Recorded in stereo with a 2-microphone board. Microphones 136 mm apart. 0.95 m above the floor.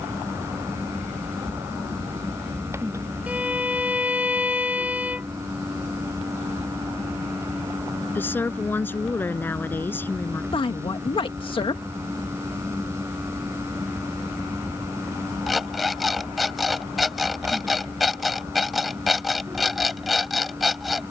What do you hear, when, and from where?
3.3 s a violin: 10° right (ahead or behind)
8.2 s a woman speaking: 15° left (ahead or behind)
10.5 s a woman speaking: 40° left (ahead or behind)
15.5 s an alarm clock: centre (ahead or behind)